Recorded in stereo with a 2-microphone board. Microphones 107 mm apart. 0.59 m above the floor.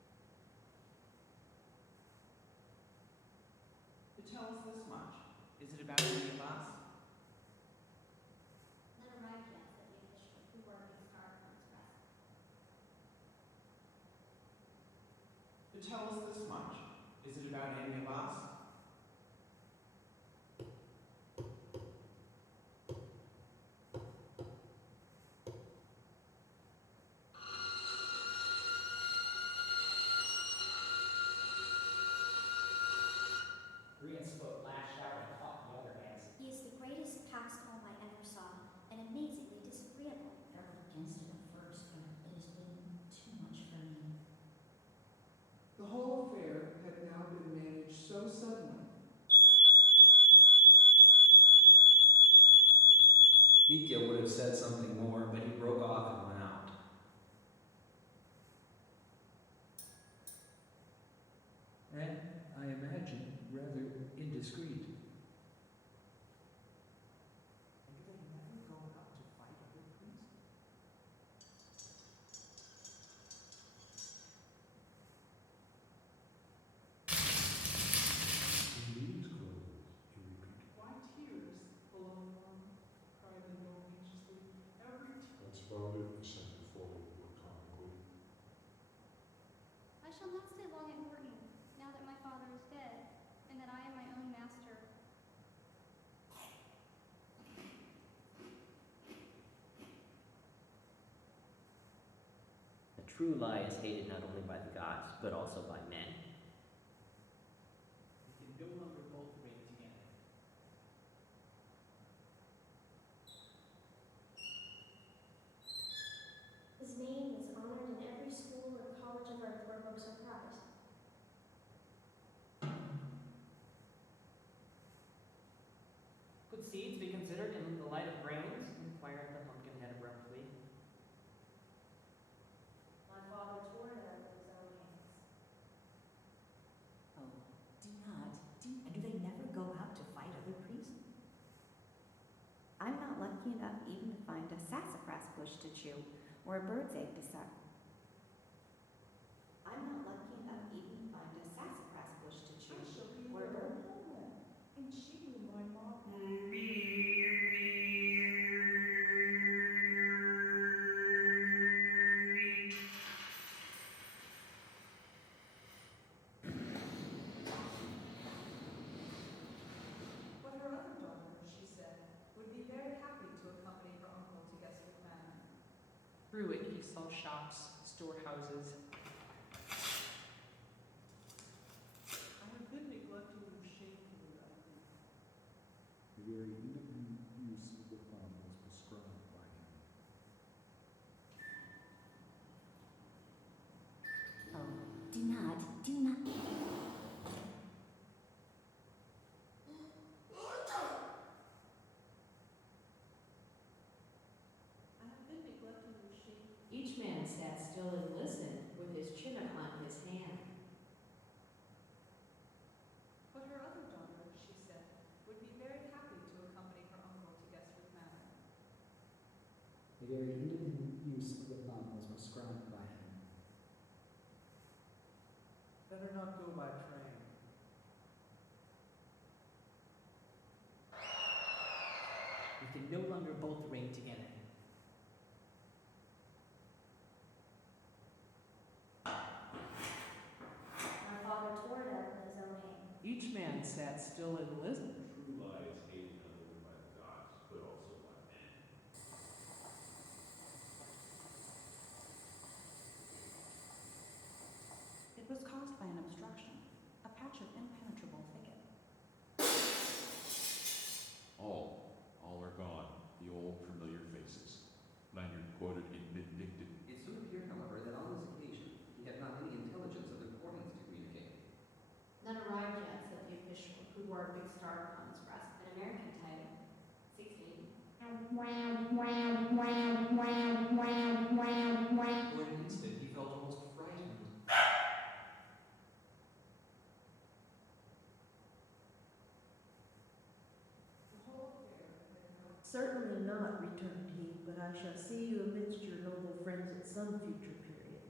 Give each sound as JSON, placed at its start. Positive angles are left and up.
{"t": 4.2, "sound": "a woman speaking", "side_deg": 55, "distance_m": 1.3}
{"t": 6.0, "sound": "a snare drum", "side_deg": -5, "distance_m": 0.5}
{"t": 9.0, "sound": "a woman speaking", "side_deg": -45, "distance_m": 2.5}
{"t": 15.7, "sound": "a woman speaking", "side_deg": -50, "distance_m": 2.0}
{"t": 20.6, "sound": "a thud", "side_deg": -65, "distance_m": 0.7}
{"t": 27.3, "sound": "a violin", "side_deg": 60, "distance_m": 0.6}
{"t": 34.0, "sound": "a man speaking", "side_deg": 55, "distance_m": 2.5}
{"t": 36.4, "sound": "a woman speaking", "side_deg": 40, "distance_m": 1.0}
{"t": 40.5, "sound": "a woman speaking", "side_deg": 60, "distance_m": 2.5}
{"t": 45.8, "sound": "a woman speaking", "side_deg": -35, "distance_m": 1.4}
{"t": 49.3, "sound": "a fire alarm", "side_deg": -35, "distance_m": 2.5}
{"t": 53.7, "sound": "a man speaking", "side_deg": -15, "distance_m": 1.0}
{"t": 59.8, "sound": "a bell", "side_deg": 60, "distance_m": 2.0}
{"t": 61.9, "sound": "a man speaking", "side_deg": 25, "distance_m": 0.8}
{"t": 67.9, "sound": "a man speaking", "side_deg": 35, "distance_m": 1.0}
{"t": 71.4, "sound": "cutlery clinking", "side_deg": 60, "distance_m": 1.0}
{"t": 77.1, "sound": "crumpling", "side_deg": -15, "distance_m": 0.7}
{"t": 78.7, "sound": "a man speaking", "side_deg": -20, "distance_m": 0.8}
{"t": 80.8, "sound": "a woman speaking", "side_deg": 40, "distance_m": 1.6}
{"t": 85.4, "sound": "a man speaking", "side_deg": 60, "distance_m": 1.4}
{"t": 90.0, "sound": "a woman speaking", "side_deg": 0, "distance_m": 0.9}
{"t": 96.3, "sound": "chewing", "side_deg": -35, "distance_m": 0.9}
{"t": 103.0, "sound": "a man speaking", "side_deg": 20, "distance_m": 0.6}
{"t": 108.2, "sound": "a man speaking", "side_deg": 20, "distance_m": 2.5}
{"t": 113.3, "sound": "a squeak", "side_deg": -40, "distance_m": 3.0}
{"t": 116.8, "sound": "a woman speaking", "side_deg": -65, "distance_m": 2.0}
{"t": 122.6, "sound": "a snare drum", "side_deg": -50, "distance_m": 2.0}
{"t": 126.5, "sound": "a man speaking", "side_deg": -15, "distance_m": 1.1}
{"t": 133.1, "sound": "a woman speaking", "side_deg": -40, "distance_m": 2.5}
{"t": 137.2, "sound": "a woman speaking", "side_deg": 25, "distance_m": 0.7}
{"t": 138.8, "sound": "a man speaking", "side_deg": -5, "distance_m": 1.1}
{"t": 142.8, "sound": "a woman speaking", "side_deg": 20, "distance_m": 0.6}
{"t": 149.7, "sound": "a woman speaking", "side_deg": -60, "distance_m": 1.4}
{"t": 152.7, "sound": "a woman speaking", "side_deg": 5, "distance_m": 1.0}
{"t": 156.1, "sound": "singing", "side_deg": -70, "distance_m": 1.7}
{"t": 162.7, "sound": "a dropped coin", "side_deg": -10, "distance_m": 2.5}
{"t": 166.4, "sound": "footsteps", "side_deg": 20, "distance_m": 0.5}
{"t": 170.4, "sound": "a woman speaking", "side_deg": 30, "distance_m": 2.5}
{"t": 176.3, "sound": "a woman speaking", "side_deg": 20, "distance_m": 0.8}
{"t": 178.9, "sound": "tearing paper", "side_deg": -5, "distance_m": 1.1}
{"t": 182.4, "sound": "a woman speaking", "side_deg": 25, "distance_m": 0.9}
{"t": 186.2, "sound": "a man speaking", "side_deg": 20, "distance_m": 0.6}
{"t": 191.3, "sound": "a microwave", "side_deg": -70, "distance_m": 1.8}
{"t": 194.5, "sound": "a woman speaking", "side_deg": 15, "distance_m": 0.6}
{"t": 196.2, "sound": "a drawer", "side_deg": -50, "distance_m": 0.7}
{"t": 199.7, "sound": "a sneeze", "side_deg": -5, "distance_m": 2.0}
{"t": 205.0, "sound": "a woman speaking", "side_deg": -25, "distance_m": 1.6}
{"t": 206.7, "sound": "a woman speaking", "side_deg": -55, "distance_m": 2.0}
{"t": 213.3, "sound": "a woman speaking", "side_deg": 10, "distance_m": 1.2}
{"t": 220.0, "sound": "a man speaking", "side_deg": 55, "distance_m": 1.4}
{"t": 225.9, "sound": "a man speaking", "side_deg": 45, "distance_m": 0.9}
{"t": 230.9, "sound": "laughter", "side_deg": 45, "distance_m": 2.0}
{"t": 232.6, "sound": "a man speaking", "side_deg": 30, "distance_m": 0.8}
{"t": 239.1, "sound": "scissors", "side_deg": 25, "distance_m": 3.0}
{"t": 241.0, "sound": "a woman speaking", "side_deg": 55, "distance_m": 1.7}
{"t": 243.0, "sound": "a woman speaking", "side_deg": -20, "distance_m": 0.7}
{"t": 244.9, "sound": "a man speaking", "side_deg": -25, "distance_m": 3.0}
{"t": 248.9, "sound": "boiling", "side_deg": 50, "distance_m": 0.9}
{"t": 255.2, "sound": "a woman speaking", "side_deg": 10, "distance_m": 0.8}
{"t": 259.4, "sound": "breaking glass", "side_deg": 10, "distance_m": 3.0}
{"t": 261.4, "sound": "a man speaking", "side_deg": 15, "distance_m": 0.6}
{"t": 266.9, "sound": "a man speaking", "side_deg": 20, "distance_m": 3.0}
{"t": 272.2, "sound": "a woman speaking", "side_deg": -35, "distance_m": 2.0}
{"t": 275.6, "sound": "a woman speaking", "side_deg": -45, "distance_m": 2.0}
{"t": 278.0, "sound": "an alarm", "side_deg": 30, "distance_m": 1.5}
{"t": 282.3, "sound": "a man speaking", "side_deg": -45, "distance_m": 2.5}
{"t": 284.5, "sound": "a dog barking", "side_deg": 35, "distance_m": 3.0}
{"t": 291.1, "sound": "a woman speaking", "side_deg": 35, "distance_m": 3.0}
{"t": 292.6, "sound": "a woman speaking", "side_deg": -20, "distance_m": 0.7}